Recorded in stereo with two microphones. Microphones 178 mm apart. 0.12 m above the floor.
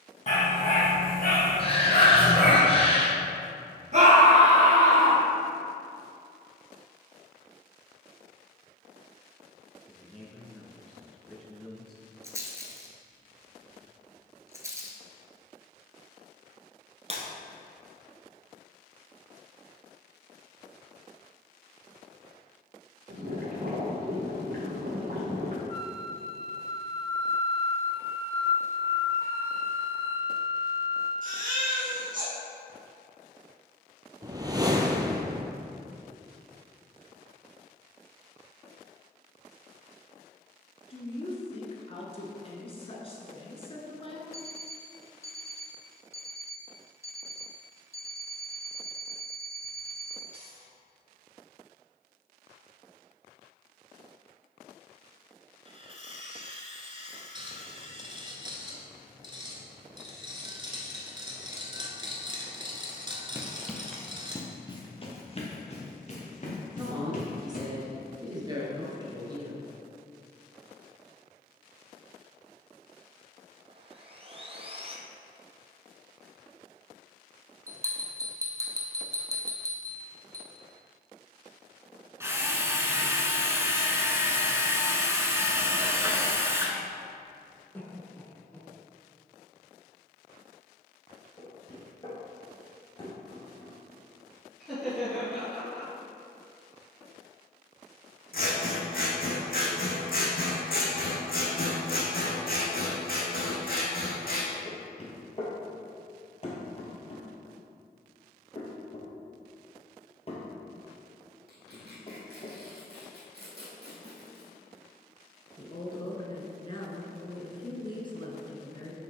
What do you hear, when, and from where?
0.3 s a dog barking: 45° left (ahead or behind), 2 m; by 2.6 s 55° left (ahead or behind), 1.4 m
1.6 s a shout: 35° left (ahead or behind), 1.7 m
3.9 s a scream: 45° right (ahead or behind), 1.7 m
9.9 s a man speaking: centre (ahead or behind), 1.1 m
12.2 s a rattle: 20° right (ahead or behind), 1.0 m
17.1 s breaking glass: 40° right (ahead or behind), 1.1 m
23.1 s boiling: 60° right (ahead or behind), 2 m
25.7 s a flute: 60° left (ahead or behind), 1.9 m
29.2 s a flute: 50° left (ahead or behind), 2.5 m
31.2 s a baby crying: 55° right (ahead or behind), 2 m
34.2 s a whoosh: 25° right (ahead or behind), 0.6 m
40.9 s a woman speaking: 35° left (ahead or behind), 1.2 m
44.3 s an alarm clock: 20° right (ahead or behind), 1.0 m
50.3 s a dropped coin: 45° right (ahead or behind), 2 m
55.6 s cutlery clinking: 35° right (ahead or behind), 0.8 m
57.4 s a clink: 30° right (ahead or behind), 1.0 m
63.4 s running footsteps: 15° right (ahead or behind), 1.0 m; by 67.7 s 55° left (ahead or behind), 3 m
66.8 s a woman speaking: 25° right (ahead or behind), 1.6 m
73.7 s sawing: 35° right (ahead or behind), 0.8 m
77.7 s a bell: 20° right (ahead or behind), 1.0 m
82.2 s a drill: 15° right (ahead or behind), 0.7 m
87.7 s a cough: 10° left (ahead or behind), 1.1 m
91.4 s knocking: 30° left (ahead or behind), 1.9 m
94.6 s laughter: 5° left (ahead or behind), 1.9 m
98.3 s scissors: 65° left (ahead or behind), 1.3 m
104.7 s knocking: 40° left (ahead or behind), 1.5 m
111.5 s tearing paper: 80° right, 1.9 m
115.6 s a woman speaking: 30° left (ahead or behind), 1.2 m